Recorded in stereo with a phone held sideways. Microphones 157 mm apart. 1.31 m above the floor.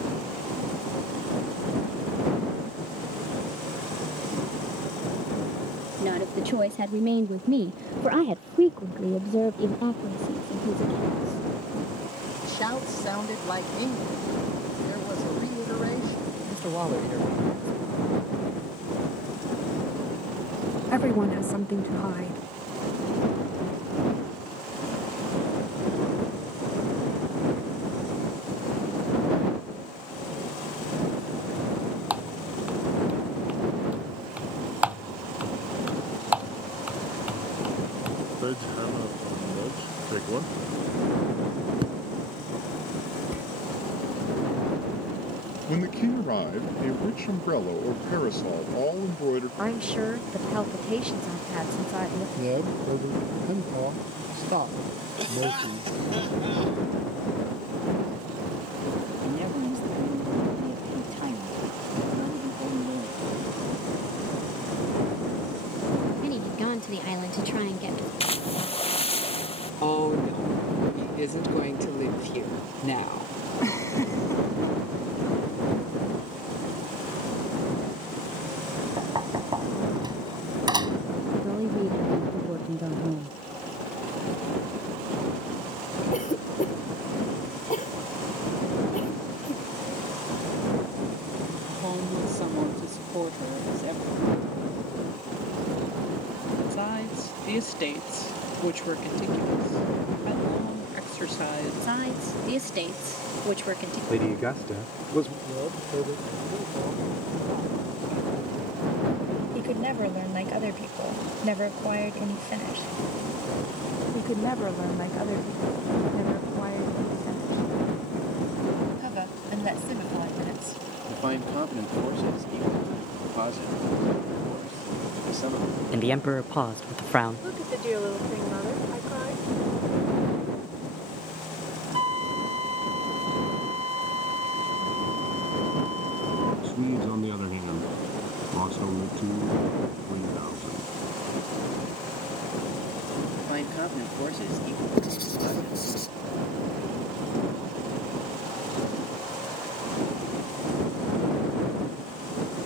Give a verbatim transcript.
None of the choice had remained with me, for I had frequently observed inaccuracies in his accounts. Shouts sounded like English. There was a reiteration. Mister Waller intervened. Everyone has something to hide. Take one. When the king arrived, a rich umbrella or parasol, all embroidered. I'm sure the palpitations I've had since I've looked. Ned, over Pencroff, stop. Motion. I never used the word any time. Many had gone to the island to try and get. Oh no, he isn't going to live here now. Dolly waited after work and got home. Home with someone to support her is everything. Besides, the estates, which were contiguous, had long exercise. Besides, the estates, which were contiguous. Lady Augusta was well over. He could never learn like other people, never acquired any finish. He could never learn like other people, never acquired any finish. However, and let's live for five minutes. To find competent forces equal to positive force. Some of them. And the Emperor paused with a frown. Look at the dear little thing, Mother, I cried. Swedes, on the other hand, lost only two, three thousand. Find competent forces equal to positive.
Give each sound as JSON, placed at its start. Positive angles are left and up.
{"t": 6.0, "sound": "a woman speaking", "side_deg": -75}
{"t": 12.4, "sound": "a woman speaking", "side_deg": 25}
{"t": 16.5, "sound": "a man speaking", "side_deg": -10}
{"t": 20.9, "sound": "a woman speaking", "side_deg": 15}
{"t": 32.1, "sound": "typing on a keyboard", "side_deg": -10}
{"t": 38.4, "sound": "hammering", "side_deg": -30}
{"t": 43.3, "sound": "a door slam", "side_deg": -15}
{"t": 45.7, "sound": "a man speaking", "side_deg": 75}
{"t": 49.6, "sound": "a woman speaking", "side_deg": -5}
{"t": 52.4, "sound": "a man speaking", "side_deg": -65}
{"t": 55.2, "sound": "laughter", "side_deg": -40}
{"t": 59.2, "sound": "a man speaking", "side_deg": -55}
{"t": 66.2, "sound": "a woman speaking", "side_deg": 60}
{"t": 68.2, "sound": "a splash", "side_deg": 40}
{"t": 69.8, "sound": "a woman speaking", "side_deg": 50}
{"t": 73.6, "sound": "a giggle", "side_deg": 20}
{"t": 79.0, "sound": "knocking", "side_deg": -30}
{"t": 81.4, "sound": "a woman speaking", "side_deg": -20}
{"t": 86.1, "sound": "a cough", "side_deg": 60}
{"t": 91.7, "sound": "a woman speaking", "side_deg": -45}
{"t": 96.7, "sound": "a woman speaking", "side_deg": 70}
{"t": 101.8, "sound": "a woman speaking", "side_deg": -80}
{"t": 104.1, "sound": "a man speaking", "side_deg": 10}
{"t": 105.4, "sound": "a man speaking", "side_deg": -40}
{"t": 109.5, "sound": "a woman speaking", "side_deg": -65}
{"t": 114.1, "sound": "a woman speaking", "side_deg": 20}
{"t": 119.0, "sound": "a woman speaking", "side_deg": -60}
{"t": 121.1, "sound": "a man speaking", "side_deg": -50}
{"t": 125.9, "sound": "a man speaking", "side_deg": 10}
{"t": 127.4, "sound": "a woman speaking", "side_deg": -10}
{"t": 131.9, "sound": "a flute", "side_deg": -40}
{"t": 136.6, "sound": "a man speaking", "side_deg": -40}
{"t": 143.4, "sound": "a man speaking", "side_deg": 75}
{"t": 145.0, "sound": "writing", "side_deg": 85}